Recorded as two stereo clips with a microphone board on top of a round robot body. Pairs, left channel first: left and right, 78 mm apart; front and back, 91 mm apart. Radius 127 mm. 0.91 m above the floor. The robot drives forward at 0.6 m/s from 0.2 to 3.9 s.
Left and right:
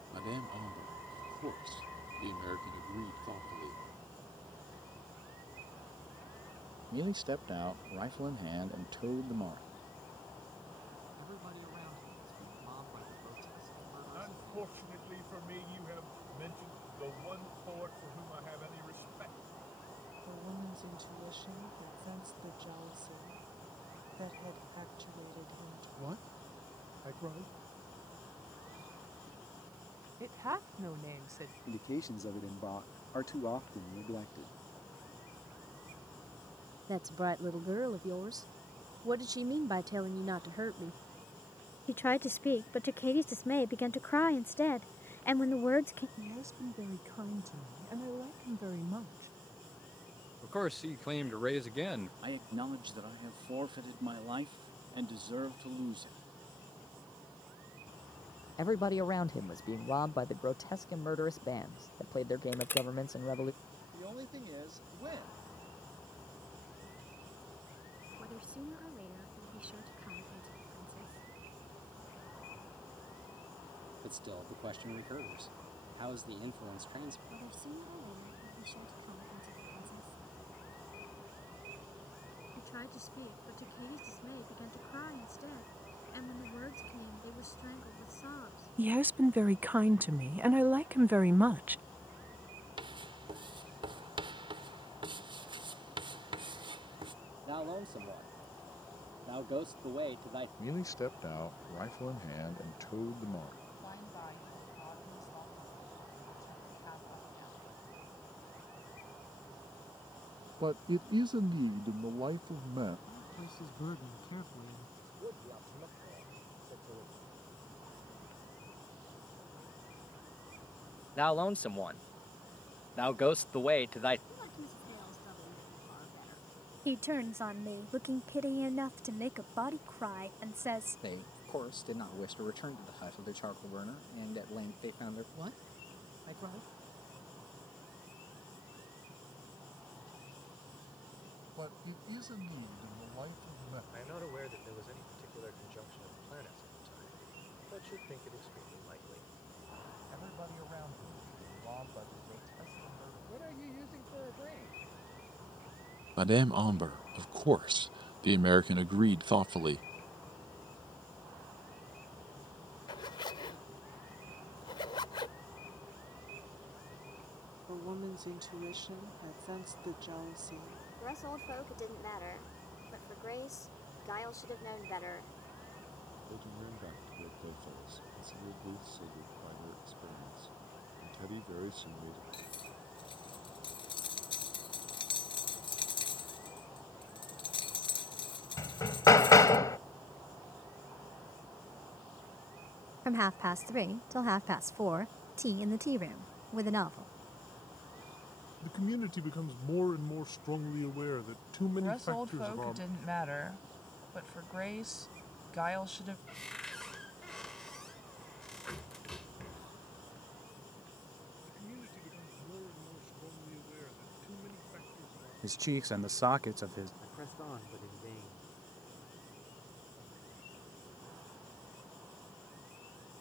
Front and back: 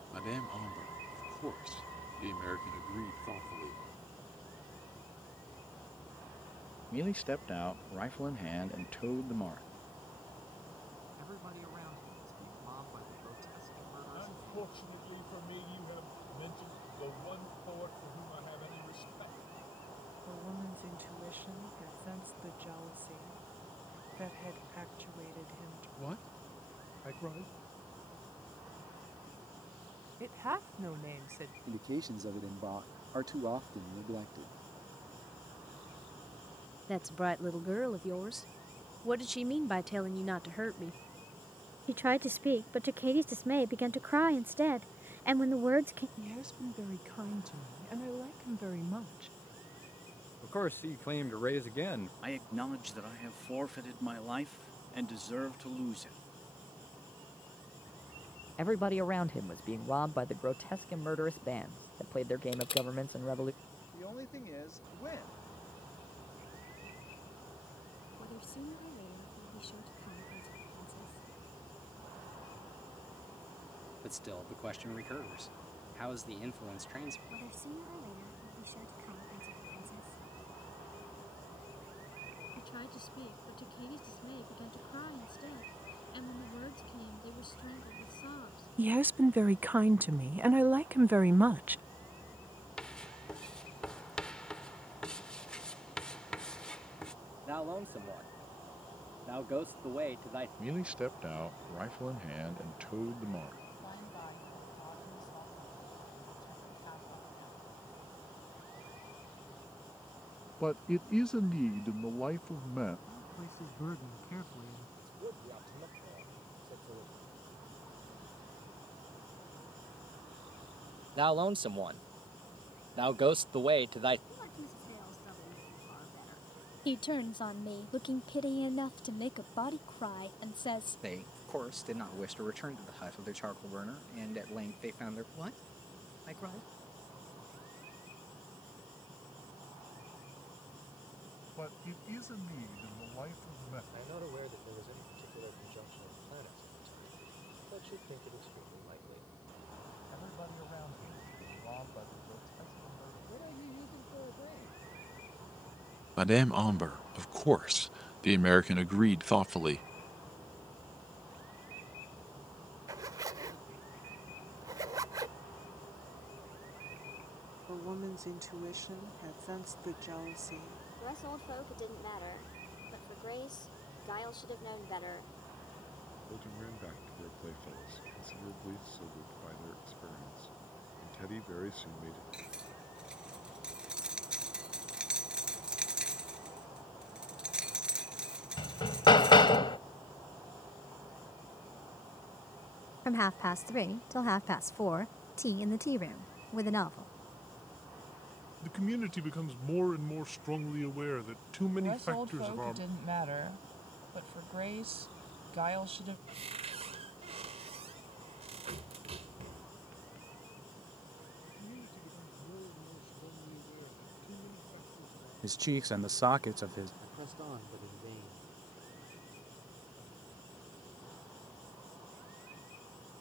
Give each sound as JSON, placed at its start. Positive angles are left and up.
{"t": 0.1, "sound": "a man speaking", "azimuth_deg": -80}
{"t": 6.9, "sound": "a man speaking", "azimuth_deg": -75}
{"t": 11.2, "sound": "a man speaking", "azimuth_deg": -125}
{"t": 14.1, "sound": "a man speaking", "azimuth_deg": -30}
{"t": 20.3, "sound": "a woman speaking", "azimuth_deg": -110}
{"t": 26.0, "sound": "a man speaking", "azimuth_deg": -80}
{"t": 30.2, "sound": "a woman speaking", "azimuth_deg": -125}
{"t": 31.7, "sound": "a man speaking", "azimuth_deg": 135}
{"t": 36.9, "sound": "a woman speaking", "azimuth_deg": -95}
{"t": 41.9, "sound": "a woman speaking", "azimuth_deg": 130}
{"t": 46.2, "sound": "a woman speaking", "azimuth_deg": -105}
{"t": 50.4, "sound": "a man speaking", "azimuth_deg": 0}
{"t": 52.2, "sound": "a man speaking", "azimuth_deg": -90}
{"t": 58.6, "sound": "a man speaking", "azimuth_deg": 70}
{"t": 62.5, "sound": "crushing", "azimuth_deg": 25}
{"t": 63.9, "sound": "a woman speaking", "azimuth_deg": -55}
{"t": 68.2, "sound": "a woman speaking", "azimuth_deg": -15}
{"t": 74.0, "sound": "a man speaking", "azimuth_deg": -90}
{"t": 77.3, "sound": "a woman speaking", "azimuth_deg": -115}
{"t": 82.6, "sound": "a woman speaking", "azimuth_deg": 35}
{"t": 88.8, "sound": "a woman speaking", "azimuth_deg": -130}
{"t": 92.8, "sound": "writing", "azimuth_deg": -80}
{"t": 97.5, "sound": "a man speaking", "azimuth_deg": -110}
{"t": 100.6, "sound": "a man speaking", "azimuth_deg": 105}
{"t": 103.8, "sound": "a woman speaking", "azimuth_deg": 45}
{"t": 110.6, "sound": "a man speaking", "azimuth_deg": -80}
{"t": 113.1, "sound": "a man speaking", "azimuth_deg": 65}
{"t": 115.0, "sound": "a man speaking", "azimuth_deg": -140}
{"t": 121.2, "sound": "a man speaking", "azimuth_deg": 160}
{"t": 124.3, "sound": "a woman speaking", "azimuth_deg": 50}
{"t": 126.8, "sound": "a woman speaking", "azimuth_deg": -35}
{"t": 131.0, "sound": "a man speaking", "azimuth_deg": 95}
{"t": 135.3, "sound": "a man speaking", "azimuth_deg": -90}
{"t": 141.6, "sound": "a man speaking", "azimuth_deg": -65}
{"t": 143.9, "sound": "a man speaking", "azimuth_deg": 175}
{"t": 150.1, "sound": "a man speaking", "azimuth_deg": -45}
{"t": 153.3, "sound": "a woman speaking", "azimuth_deg": 5}
{"t": 156.2, "sound": "a man speaking", "azimuth_deg": -95}
{"t": 162.9, "sound": "a zipper", "azimuth_deg": 125}
{"t": 167.7, "sound": "a woman speaking", "azimuth_deg": -125}
{"t": 171.0, "sound": "a woman speaking", "azimuth_deg": 40}
{"t": 176.3, "sound": "a man speaking", "azimuth_deg": -75}
{"t": 182.3, "sound": "cutlery clinking", "azimuth_deg": 100}
{"t": 188.6, "sound": "hammering", "azimuth_deg": 40}
{"t": 193.1, "sound": "a woman speaking", "azimuth_deg": -50}
{"t": 198.6, "sound": "a man speaking", "azimuth_deg": 90}
{"t": 201.8, "sound": "a woman speaking", "azimuth_deg": -175}
{"t": 206.3, "sound": "a cupboard door", "azimuth_deg": 175}
{"t": 211.4, "sound": "a man speaking", "azimuth_deg": -15}
{"t": 215.4, "sound": "a man speaking", "azimuth_deg": -135}
{"t": 217.0, "sound": "a man speaking", "azimuth_deg": 155}